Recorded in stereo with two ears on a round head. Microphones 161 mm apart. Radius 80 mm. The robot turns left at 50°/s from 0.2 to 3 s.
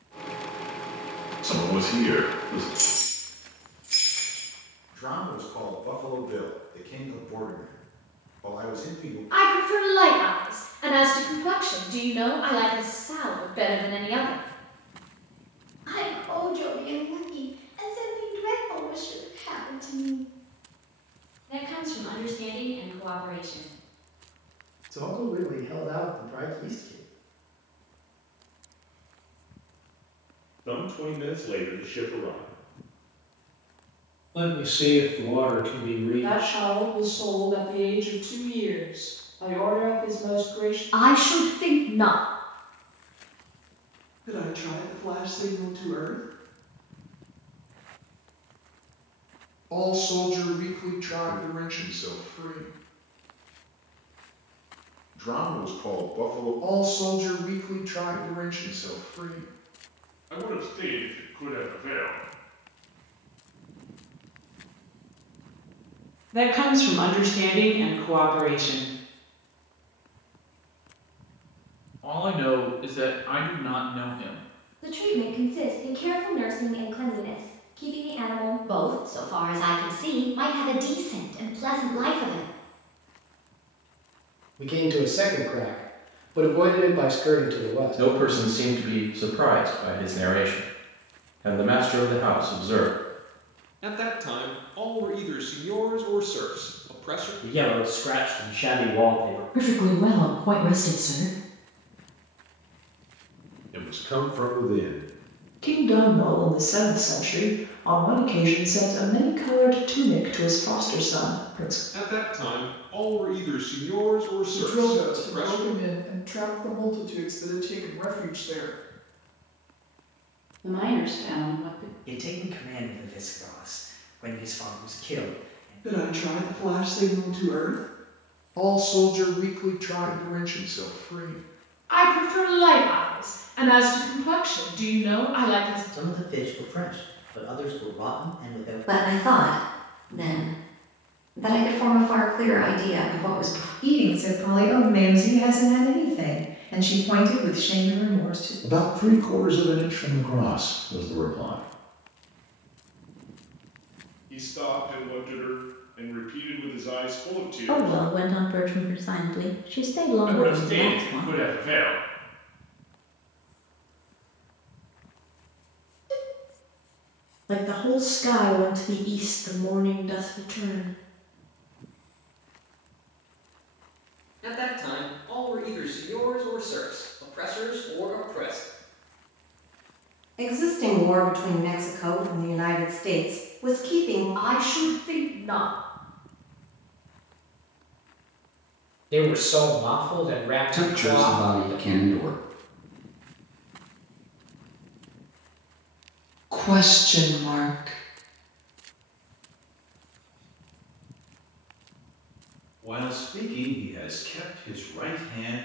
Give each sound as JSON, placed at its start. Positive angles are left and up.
{"t": 1.4, "sound": "a man speaking", "azimuth_deg": -135, "distance_m": 1.0}
{"t": 2.8, "sound": "keys jangling", "side_deg": 20, "distance_m": 0.7}
{"t": 4.9, "sound": "a man speaking", "side_deg": 50, "distance_m": 1.2}
{"t": 9.3, "sound": "a woman speaking", "side_deg": 20, "distance_m": 1.6}
{"t": 15.9, "sound": "a woman speaking", "side_deg": 40, "distance_m": 1.4}
{"t": 21.5, "sound": "a woman speaking", "side_deg": 35, "distance_m": 1.6}
{"t": 24.9, "sound": "a man speaking", "side_deg": -20, "distance_m": 0.8}
{"t": 30.6, "sound": "a man speaking", "side_deg": 35, "distance_m": 1.2}
{"t": 34.3, "sound": "a man speaking", "side_deg": 10, "distance_m": 1.8}
{"t": 36.2, "sound": "a woman speaking", "side_deg": 35, "distance_m": 1.8}
{"t": 40.9, "sound": "a woman speaking", "side_deg": 30, "distance_m": 0.7}
{"t": 44.3, "sound": "a woman speaking", "side_deg": 25, "distance_m": 1.4}
{"t": 49.7, "sound": "a man speaking", "side_deg": 10, "distance_m": 1.6}
{"t": 55.1, "sound": "a man speaking", "side_deg": 35, "distance_m": 0.7}
{"t": 56.6, "sound": "a man speaking", "side_deg": 35, "distance_m": 1.7}
{"t": 60.3, "sound": "a man speaking", "side_deg": 25, "distance_m": 1.5}
{"t": 66.3, "sound": "a woman speaking", "side_deg": -15, "distance_m": 0.7}
{"t": 72.0, "sound": "a man speaking", "side_deg": 35, "distance_m": 0.6}
{"t": 74.8, "sound": "a woman speaking", "side_deg": 30, "distance_m": 1.3}
{"t": 78.7, "sound": "a woman speaking", "side_deg": -30, "distance_m": 0.9}
{"t": 84.6, "sound": "a man speaking", "side_deg": -30, "distance_m": 0.7}
{"t": 88.0, "sound": "a man speaking", "side_deg": -55, "distance_m": 0.7}
{"t": 93.8, "sound": "a man speaking", "side_deg": -35, "distance_m": 0.5}
{"t": 97.4, "sound": "a man speaking", "side_deg": 30, "distance_m": 0.5}
{"t": 99.5, "sound": "a woman speaking", "side_deg": 55, "distance_m": 0.6}
{"t": 103.7, "sound": "a man speaking", "side_deg": -40, "distance_m": 0.6}
{"t": 105.6, "sound": "a woman speaking", "side_deg": 60, "distance_m": 0.9}
{"t": 111.9, "sound": "a man speaking", "side_deg": 0, "distance_m": 2.0}
{"t": 114.5, "sound": "a woman speaking", "side_deg": 45, "distance_m": 0.9}
{"t": 120.6, "sound": "a woman speaking", "side_deg": -30, "distance_m": 0.7}
{"t": 122.1, "sound": "a man speaking", "side_deg": 5, "distance_m": 1.5}
{"t": 125.8, "sound": "a woman speaking", "side_deg": 30, "distance_m": 1.2}
{"t": 128.6, "sound": "a man speaking", "side_deg": 25, "distance_m": 0.6}
{"t": 131.9, "sound": "a woman speaking", "side_deg": 50, "distance_m": 0.9}
{"t": 135.9, "sound": "a man speaking", "side_deg": 45, "distance_m": 1.3}
{"t": 138.9, "sound": "a woman speaking", "side_deg": -10, "distance_m": 1.1}
{"t": 143.8, "sound": "a woman speaking", "side_deg": 40, "distance_m": 1.1}
{"t": 148.6, "sound": "a man speaking", "side_deg": 25, "distance_m": 0.9}
{"t": 154.3, "sound": "a man speaking", "side_deg": 40, "distance_m": 1.0}
{"t": 157.7, "sound": "a woman speaking", "side_deg": 45, "distance_m": 0.5}
{"t": 160.3, "sound": "a man speaking", "side_deg": -40, "distance_m": 1.0}
{"t": 166.1, "sound": "a cowbell", "side_deg": 20, "distance_m": 0.8}
{"t": 167.5, "sound": "a woman speaking", "side_deg": 50, "distance_m": 0.8}
{"t": 174.4, "sound": "a man speaking", "side_deg": 50, "distance_m": 1.3}
{"t": 180.4, "sound": "a woman speaking", "side_deg": -10, "distance_m": 1.0}
{"t": 184.3, "sound": "a woman speaking", "side_deg": -15, "distance_m": 0.9}
{"t": 189.1, "sound": "a man speaking", "side_deg": -30, "distance_m": 0.9}
{"t": 190.7, "sound": "a man speaking", "side_deg": 0, "distance_m": 1.9}
{"t": 196.5, "sound": "a woman speaking", "side_deg": 25, "distance_m": 0.8}
{"t": 202.8, "sound": "a man speaking", "side_deg": 25, "distance_m": 1.9}